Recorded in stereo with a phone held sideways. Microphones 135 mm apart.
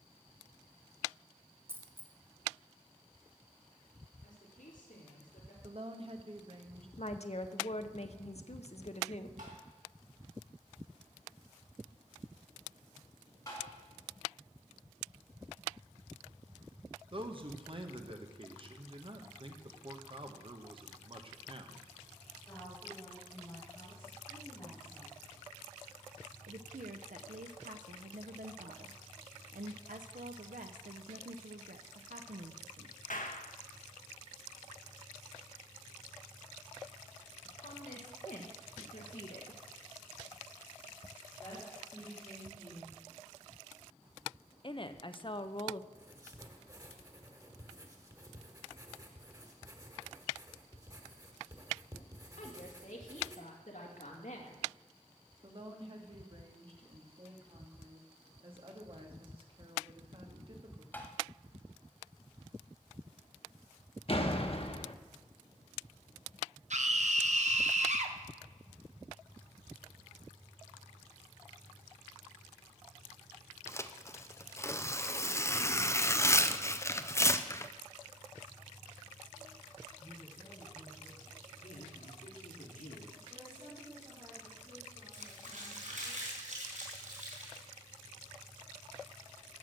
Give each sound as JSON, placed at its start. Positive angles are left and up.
{"t": 1.7, "sound": "a dropped coin", "side_deg": -15, "distance_m": 1.0}
{"t": 4.2, "sound": "a woman speaking", "side_deg": 85, "distance_m": 4.0}
{"t": 5.6, "sound": "a woman speaking", "side_deg": -45, "distance_m": 1.3}
{"t": 7.0, "sound": "a woman speaking", "side_deg": 55, "distance_m": 0.8}
{"t": 9.4, "sound": "tapping", "side_deg": -75, "distance_m": 3.0}
{"t": 13.5, "sound": "tapping", "side_deg": 25, "distance_m": 6.5}
{"t": 17.1, "sound": "a man speaking", "side_deg": -40, "distance_m": 1.3}
{"t": 22.5, "sound": "a woman speaking", "side_deg": 25, "distance_m": 5.5}
{"t": 26.5, "sound": "a woman speaking", "side_deg": -80, "distance_m": 0.7}
{"t": 33.1, "sound": "a clap", "side_deg": 80, "distance_m": 1.0}
{"t": 37.5, "sound": "a woman speaking", "side_deg": 70, "distance_m": 1.3}
{"t": 41.4, "sound": "a woman speaking", "side_deg": 30, "distance_m": 2.5}
{"t": 44.6, "sound": "a woman speaking", "side_deg": 40, "distance_m": 0.7}
{"t": 46.0, "sound": "writing", "side_deg": -25, "distance_m": 1.4}
{"t": 52.4, "sound": "a woman speaking", "side_deg": 70, "distance_m": 2.5}
{"t": 55.4, "sound": "a woman speaking", "side_deg": -40, "distance_m": 1.8}
{"t": 60.9, "sound": "tapping", "side_deg": 15, "distance_m": 1.3}
{"t": 64.1, "sound": "a door slam", "side_deg": 45, "distance_m": 0.8}
{"t": 66.7, "sound": "a scream", "side_deg": -60, "distance_m": 1.2}
{"t": 73.7, "sound": "tearing paper", "side_deg": 20, "distance_m": 0.5}
{"t": 80.0, "sound": "a man speaking", "side_deg": 30, "distance_m": 6.5}
{"t": 81.6, "sound": "a man speaking", "side_deg": 85, "distance_m": 4.0}
{"t": 83.3, "sound": "a woman speaking", "side_deg": -40, "distance_m": 4.5}
{"t": 85.1, "sound": "crumpling", "side_deg": -70, "distance_m": 5.5}